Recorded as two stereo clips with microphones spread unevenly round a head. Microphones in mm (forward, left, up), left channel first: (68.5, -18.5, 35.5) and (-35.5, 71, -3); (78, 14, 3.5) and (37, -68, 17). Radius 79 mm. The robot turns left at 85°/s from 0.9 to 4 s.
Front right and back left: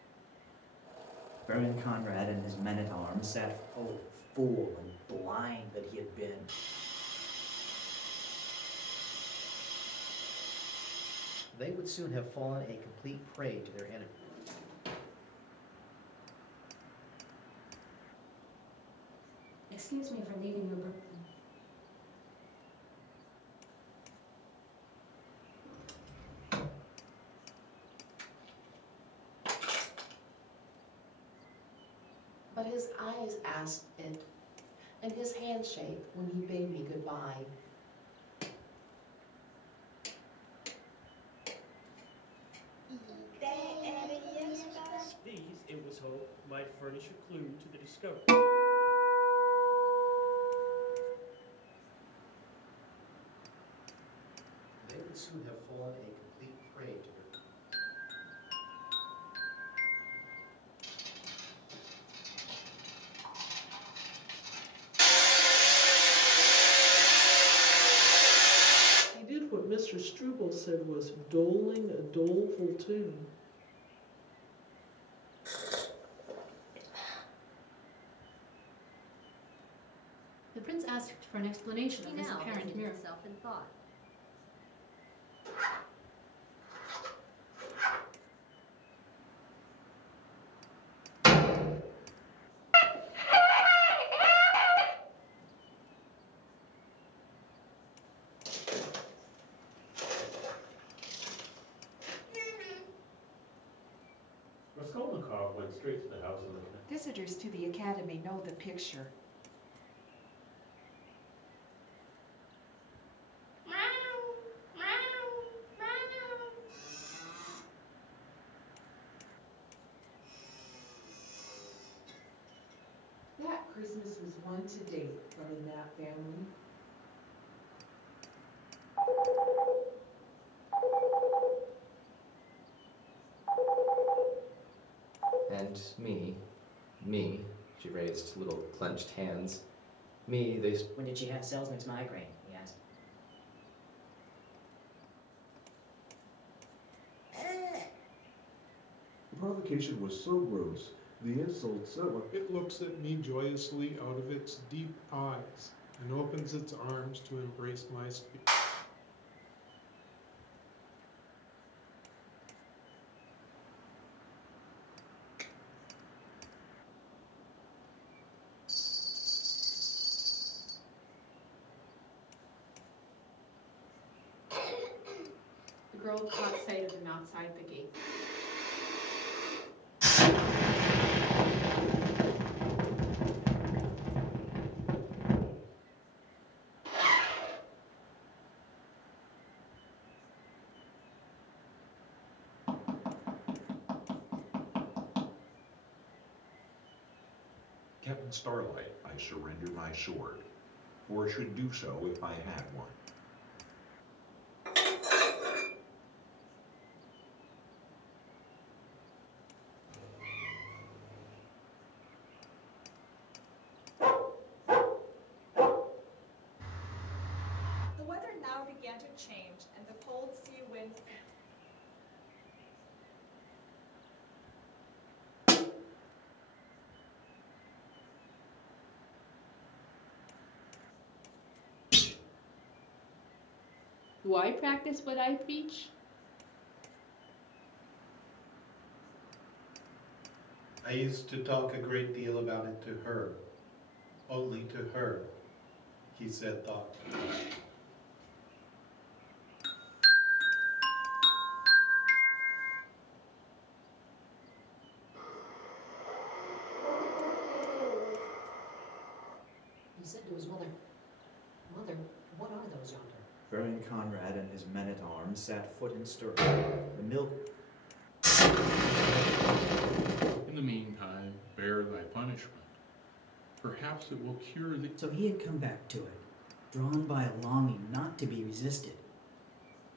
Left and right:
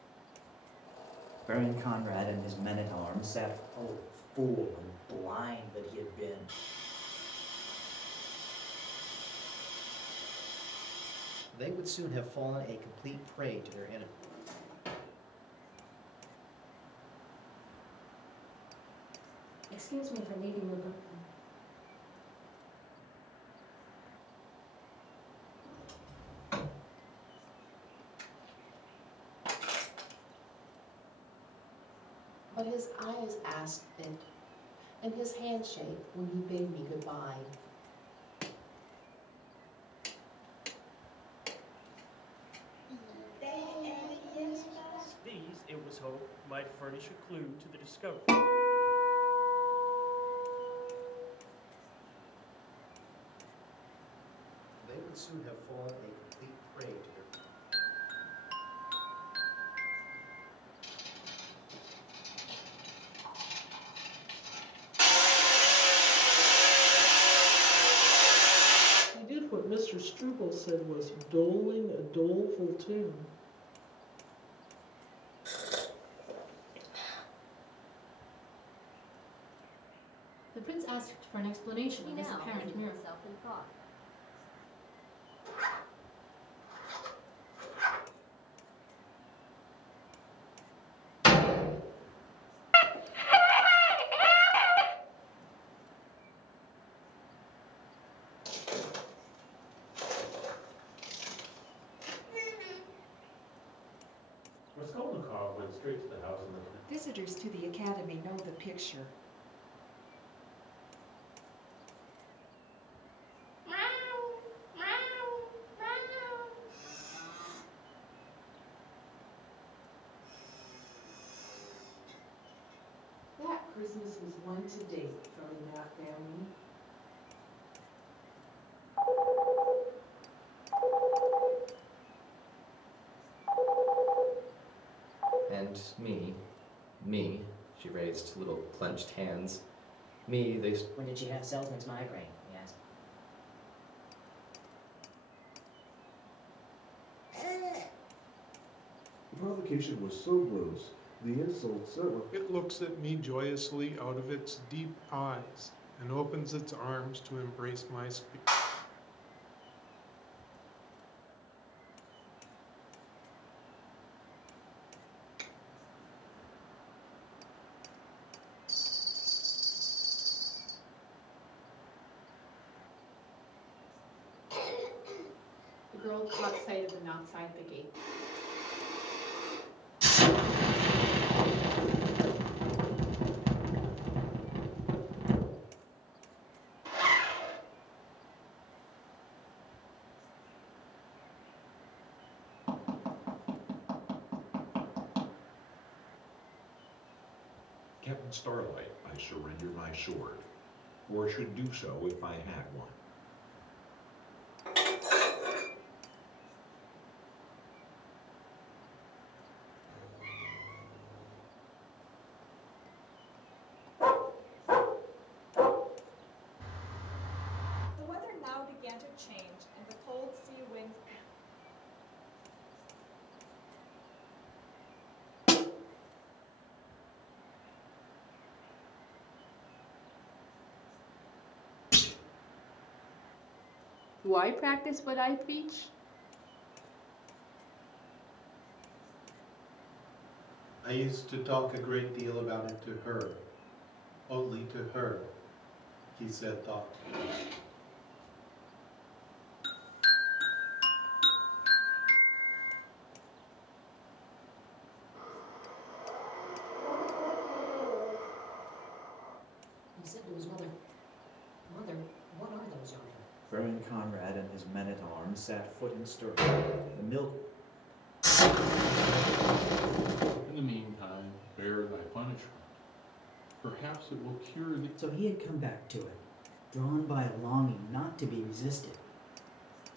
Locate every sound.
1.5 s a man speaking: 30° right, 1.0 m; by 3.6 s 150° left, 1.0 m
3.8 s a man speaking: 175° left, 1.3 m; by 6.5 s 150° left, 1.3 m
6.5 s a hiss: 140° left, 1.5 m
11.5 s a man speaking: 120° right, 0.5 m
14.2 s a drawer: 120° left, 0.8 m
19.7 s a woman speaking: 150° left, 1.6 m
25.6 s a sliding door: 135° left, 0.9 m
28.2 s crushing: 155° right, 0.9 m
32.5 s a woman speaking: straight behind, 1.7 m
38.4 s chopping: 20° right, 0.8 m
42.9 s singing: 105° left, 0.5 m
45.2 s a man speaking: 20° right, 0.8 m
48.3 s a guitar: 155° left, 0.6 m
54.8 s a man speaking: 155° left, 2.5 m
57.3 s a chime: 45° right, 0.8 m
60.8 s dripping: 65° left, 1.1 m
65.0 s hammering: 175° left, 0.9 m
69.1 s a woman speaking: 170° right, 0.8 m
75.5 s a gasp: 150° right, 0.6 m
80.5 s a woman speaking: 115° left, 1.1 m
82.0 s a woman speaking: 120° left, 0.8 m
85.5 s a zipper: 160° left, 1.4 m
91.2 s a door slam: 70° left, 0.9 m
92.7 s a scream: 5° right, 0.6 m
98.5 s footsteps: 160° left, 2.5 m; by 102.2 s 30° right, 1.5 m
102.3 s a child speaking: 170° left, 2.5 m
104.8 s a man speaking: 165° left, 1.8 m
106.9 s a woman speaking: 135° right, 0.8 m
113.7 s a cat meowing: 115° right, 1.5 m
116.7 s a squeak: 170° right, 2.5 m
123.4 s a woman speaking: 165° left, 1.8 m
129.0 s a phone ringing: 50° right, 0.9 m
135.5 s a man speaking: 155° right, 0.6 m
141.0 s a man speaking: 145° left, 1.3 m
147.3 s a squeak: 20° left, 1.1 m
149.3 s a man speaking: 85° left, 0.8 m
152.3 s a man speaking: 25° right, 0.6 m
158.5 s a clap: 150° left, 2 m
165.4 s a finger snap: 140° right, 0.5 m
168.7 s a bell: 110° right, 1.0 m
174.5 s a cough: 60° left, 1.3 m
175.9 s a woman speaking: 160° left, 2.5 m
177.9 s breathing: 175° left, 0.6 m
180.0 s an explosion: 140° right, 0.8 m
186.8 s a zipper: 150° right, 0.7 m
192.7 s tapping: 145° right, 1.1 m
198.0 s a man speaking: 75° left, 0.9 m
204.7 s dishes clattering: 155° left, 1.8 m
209.9 s a cat meowing: 175° left, 2.5 m
214.0 s a dog barking: 120° left, 1.2 m
216.6 s a bird: 175° right, 2 m
218.0 s a woman speaking: 175° left, 1.1 m
221.1 s whispering: 165° right, 0.6 m
225.5 s a snare drum: 65° left, 0.6 m
231.9 s a clunk: straight ahead, 0.8 m
234.2 s a woman speaking: straight ahead, 0.6 m
240.8 s a man speaking: straight behind, 1.6 m
246.9 s a drawer: 170° left, 2.5 m
249.6 s a chime: 45° left, 1.2 m
255.1 s breathing: straight behind, 2.5 m
260.0 s a man speaking: 175° left, 1.7 m
263.5 s a man speaking: 170° right, 1.1 m
266.4 s a door slam: 165° left, 2.5 m
268.2 s an explosion: 20° left, 1.1 m
270.5 s a man speaking: 125° left, 0.8 m
275.0 s a man speaking: 90° left, 0.8 m